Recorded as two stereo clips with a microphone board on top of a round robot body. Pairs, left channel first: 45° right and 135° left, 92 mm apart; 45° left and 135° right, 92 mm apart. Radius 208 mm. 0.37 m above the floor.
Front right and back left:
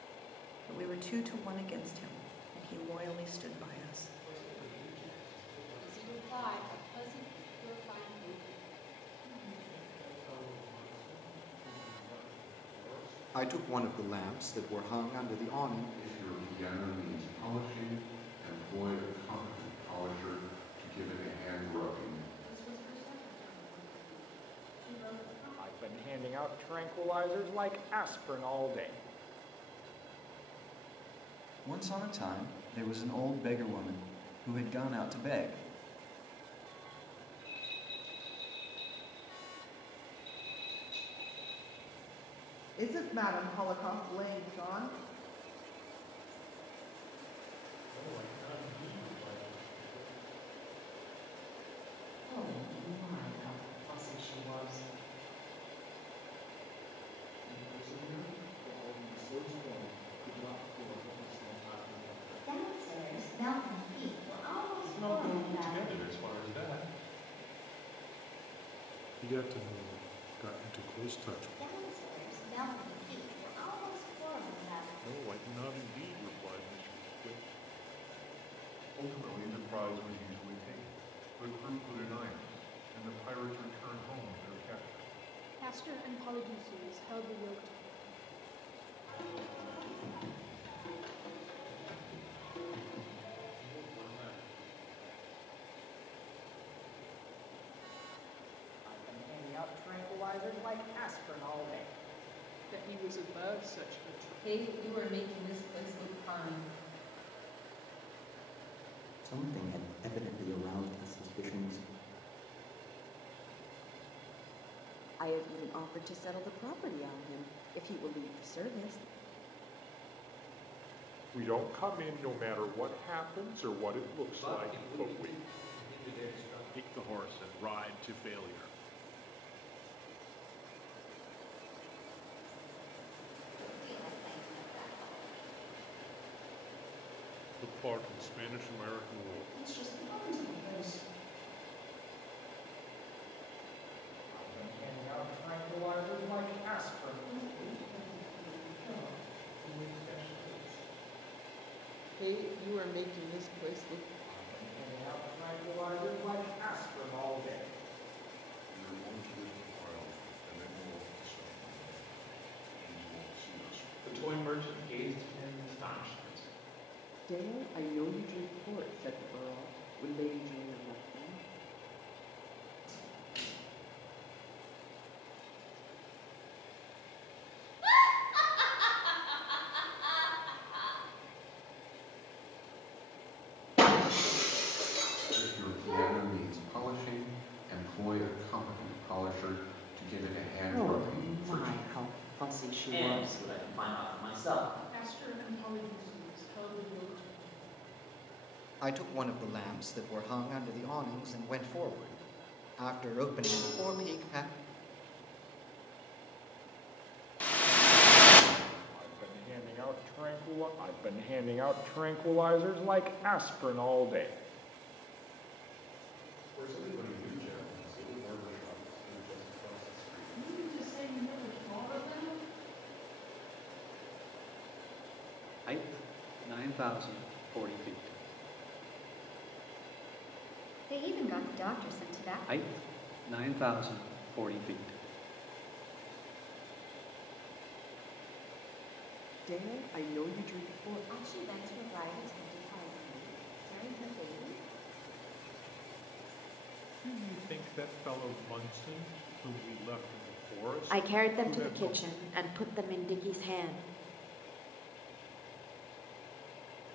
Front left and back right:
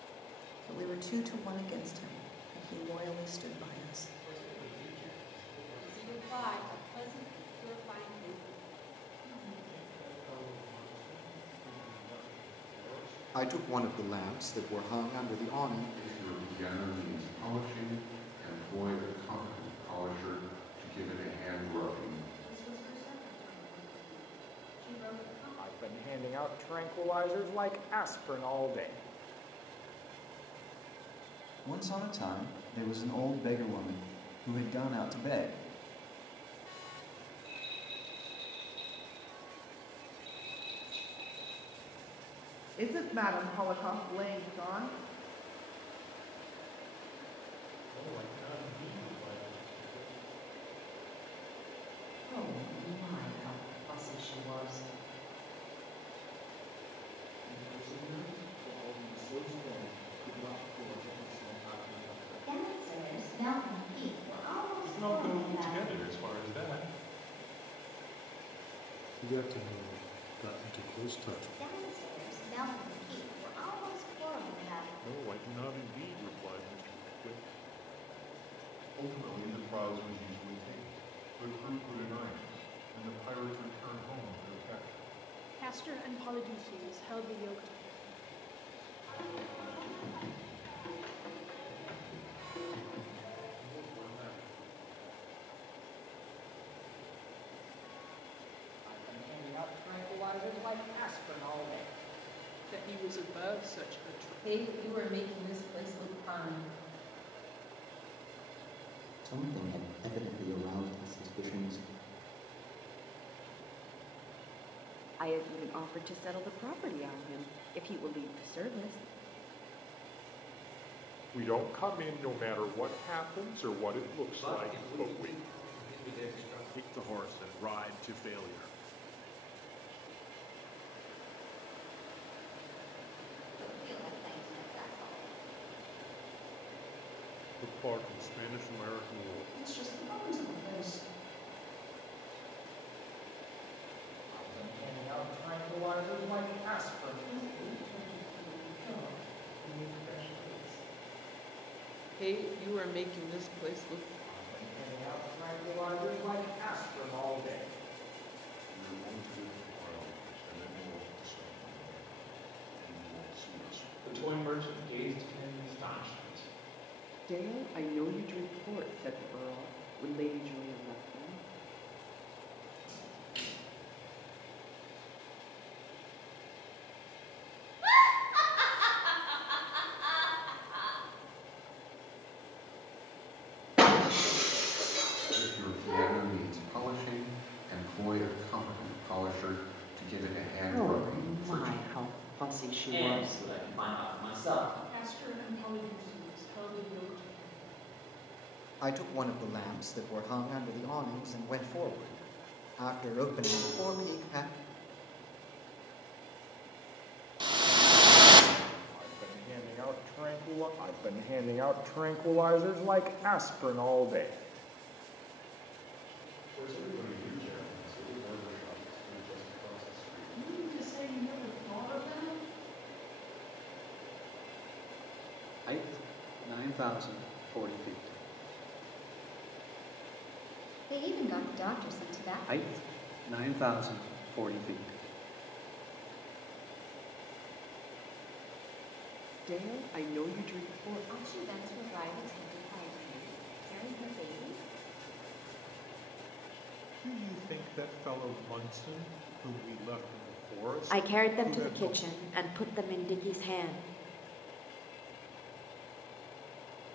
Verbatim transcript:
But we were two to one against him, and he loyally stood by us. As he replied, a pleasant, purifying breathing. I took one of the lamps that were hung under the awning. Your piano needs polishing, and employ a competent polisher to give it a hand rubbing. This was her second time. She wrote the poem. I've been handing out tranquilizers like aspirin all day. Once on a time, there was an old beggar woman who had gone out to beg. Isn't Madame Holocaust Lane gone? Oh, I cannot believe it. Oh my, how fussy she was. Downstairs, Mel and Pete were almost quarreling about it. Together as far as that. You have to have got into close touch. Downstairs, Mel and Pete were almost quarreling about it. No, I do not indeed, replied Mister Pickwick. Ultimately, the prize was usually taken. The crew put in irons, and the pirates returned home to their captain. Castor and Polydeuces held the yoke together. I've been handing out tranquilizers like aspirin all day. That he was above such a tr- Hey, you are making this place look fine. Something had evidently aroused his suspicions. I have even offered to settle the property on him if he will leave the service. We don't come in no matter what happens or what it looks like, but we take the horse and ride to failure. I don't feel like playing tonight, that's all. The part of the Spanish-American War. It's just the bones of the place. I've been handing out tranquilizers like aspirin. It's eight twenty-two. John, we need fresh plates. Hey, you are making this place look. I've been handing out tranquilizers like aspirin all day. We are going to live a while, and then we'll all suffer more. And you won't see us. The toy merchant gazed at him in astonishment. Dale, I know you drink port, said the Earl, when Lady Julia left them. If your piano needs polishing, employ a competent polisher to give it a hand oh, rubbing. Oh my, how fussy she and was. See what I can find out for myself. Castor and Polydeuces held the yoke together. I took one of the lamps that were hung under the awnings and went forward. After opening the four-peak pack, I've been handing out tranquil. I've been handing out tranquilizers like aspirin all day. Of course, everybody knew Jack. His little barber shop stood just across the street. You mean to say you never thought of that? Height nine thousand forty feet. They even got the doctor some tobacco. Height nine thousand forty feet. Dale, I know you drink port. Off she went to arrive attended by a maid, carrying her baby. Do you think that fellow Munson, whom we left in the forest? I carried them to the kitchen and put them in Dickie's hand.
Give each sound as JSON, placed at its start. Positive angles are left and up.
{"t": 0.7, "sound": "a woman speaking", "azimuth_deg": 30, "distance_m": 1.1}
{"t": 4.2, "sound": "a man speaking", "azimuth_deg": -35, "distance_m": 4.0}
{"t": 5.8, "sound": "a woman speaking", "azimuth_deg": -25, "distance_m": 2.0}
{"t": 9.2, "sound": "a man speaking", "azimuth_deg": -85, "distance_m": 4.5}
{"t": 13.3, "sound": "a man speaking", "azimuth_deg": 5, "distance_m": 1.1}
{"t": 16.0, "sound": "a man speaking", "azimuth_deg": -60, "distance_m": 4.5}
{"t": 22.4, "sound": "a woman speaking", "azimuth_deg": -25, "distance_m": 4.0}
{"t": 25.6, "sound": "a man speaking", "azimuth_deg": 75, "distance_m": 0.8}
{"t": 31.6, "sound": "a man speaking", "azimuth_deg": 45, "distance_m": 1.1}
{"t": 37.4, "sound": "a rattle", "azimuth_deg": -105, "distance_m": 4.5}
{"t": 42.8, "sound": "a woman speaking", "azimuth_deg": -70, "distance_m": 1.2}
{"t": 47.9, "sound": "a man speaking", "azimuth_deg": -20, "distance_m": 3.0}
{"t": 52.3, "sound": "a woman speaking", "azimuth_deg": -50, "distance_m": 3.5}
{"t": 57.4, "sound": "a man speaking", "azimuth_deg": -75, "distance_m": 5.5}
{"t": 62.5, "sound": "a woman speaking", "azimuth_deg": -105, "distance_m": 2.5}
{"t": 64.8, "sound": "a man speaking", "azimuth_deg": -40, "distance_m": 2.5}
{"t": 69.2, "sound": "a man speaking", "azimuth_deg": 30, "distance_m": 1.3}
{"t": 71.6, "sound": "a woman speaking", "azimuth_deg": -50, "distance_m": 2.5}
{"t": 75.0, "sound": "a man speaking", "azimuth_deg": 80, "distance_m": 0.8}
{"t": 79.0, "sound": "a man speaking", "azimuth_deg": -155, "distance_m": 1.6}
{"t": 85.6, "sound": "a woman speaking", "azimuth_deg": 145, "distance_m": 0.9}
{"t": 89.1, "sound": "singing", "azimuth_deg": -25, "distance_m": 1.5}
{"t": 93.6, "sound": "a man speaking", "azimuth_deg": -60, "distance_m": 4.5}
{"t": 98.8, "sound": "a man speaking", "azimuth_deg": -105, "distance_m": 1.5}
{"t": 102.7, "sound": "a woman speaking", "azimuth_deg": 160, "distance_m": 1.1}
{"t": 104.4, "sound": "a woman speaking", "azimuth_deg": -75, "distance_m": 2.5}
{"t": 109.2, "sound": "a man speaking", "azimuth_deg": -105, "distance_m": 1.3}
{"t": 115.2, "sound": "a woman speaking", "azimuth_deg": -65, "distance_m": 0.9}
{"t": 121.3, "sound": "a man speaking", "azimuth_deg": 95, "distance_m": 0.9}
{"t": 124.4, "sound": "a man speaking", "azimuth_deg": -30, "distance_m": 3.0}
{"t": 126.7, "sound": "a man speaking", "azimuth_deg": 15, "distance_m": 0.8}
{"t": 133.5, "sound": "a woman speaking", "azimuth_deg": -55, "distance_m": 3.0}
{"t": 137.6, "sound": "a man speaking", "azimuth_deg": 50, "distance_m": 0.9}
{"t": 139.6, "sound": "a man speaking", "azimuth_deg": -40, "distance_m": 4.0}
{"t": 144.3, "sound": "a man speaking", "azimuth_deg": -80, "distance_m": 3.5}
{"t": 147.3, "sound": "a woman speaking", "azimuth_deg": -45, "distance_m": 4.0}
{"t": 152.2, "sound": "a woman speaking", "azimuth_deg": 130, "distance_m": 0.9}
{"t": 154.2, "sound": "a man speaking", "azimuth_deg": -60, "distance_m": 4.0}
{"t": 158.7, "sound": "a man speaking", "azimuth_deg": -110, "distance_m": 1.8}
{"t": 164.1, "sound": "a woman speaking", "azimuth_deg": -115, "distance_m": 3.0}
{"t": 167.3, "sound": "a woman speaking", "azimuth_deg": -60, "distance_m": 1.0}
{"t": 172.9, "sound": "a splash", "azimuth_deg": -95, "distance_m": 4.0}
{"t": 177.8, "sound": "a giggle", "azimuth_deg": -70, "distance_m": 2.0}
{"t": 183.8, "sound": "breaking glass", "azimuth_deg": -55, "distance_m": 5.0}
{"t": 185.4, "sound": "a man speaking", "azimuth_deg": -85, "distance_m": 2.5}
{"t": 190.7, "sound": "a woman speaking", "azimuth_deg": 175, "distance_m": 1.3}
{"t": 192.9, "sound": "a man speaking", "azimuth_deg": -115, "distance_m": 2.5}
{"t": 194.9, "sound": "a woman speaking", "azimuth_deg": -85, "distance_m": 2.5}
{"t": 198.8, "sound": "a man speaking", "azimuth_deg": 40, "distance_m": 1.1}
{"t": 203.4, "sound": "a chime", "azimuth_deg": -20, "distance_m": 2.0}
{"t": 207.4, "sound": "a whoosh", "azimuth_deg": -115, "distance_m": 0.9}
{"t": 208.9, "sound": "a man speaking", "azimuth_deg": -165, "distance_m": 1.1}
{"t": 210.8, "sound": "a man speaking", "azimuth_deg": -160, "distance_m": 0.8}
{"t": 216.6, "sound": "a man speaking", "azimuth_deg": -90, "distance_m": 2.5}
{"t": 220.3, "sound": "a woman speaking", "azimuth_deg": -10, "distance_m": 3.5}
{"t": 225.7, "sound": "a man speaking", "azimuth_deg": -155, "distance_m": 1.3}
{"t": 230.9, "sound": "a woman speaking", "azimuth_deg": 15, "distance_m": 1.4}
{"t": 232.5, "sound": "a man speaking", "azimuth_deg": -165, "distance_m": 1.1}
{"t": 239.5, "sound": "a woman speaking", "azimuth_deg": -70, "distance_m": 1.0}
{"t": 241.1, "sound": "a woman speaking", "azimuth_deg": -85, "distance_m": 1.8}
{"t": 247.0, "sound": "a man speaking", "azimuth_deg": -100, "distance_m": 1.0}
{"t": 250.9, "sound": "a woman speaking", "azimuth_deg": 90, "distance_m": 0.9}